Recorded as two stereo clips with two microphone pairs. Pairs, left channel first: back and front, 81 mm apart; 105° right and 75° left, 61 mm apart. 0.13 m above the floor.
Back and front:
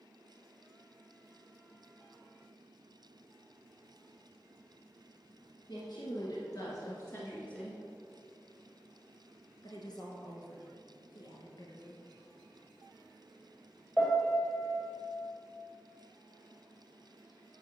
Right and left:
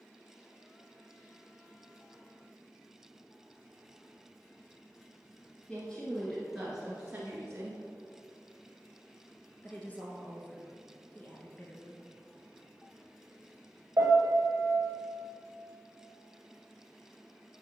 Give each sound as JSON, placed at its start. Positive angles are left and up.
{"t": 5.7, "sound": "a woman speaking", "azimuth_deg": -175, "distance_m": 2.0}
{"t": 9.6, "sound": "a woman speaking", "azimuth_deg": -165, "distance_m": 2.0}
{"t": 14.0, "sound": "a piano", "azimuth_deg": 115, "distance_m": 2.5}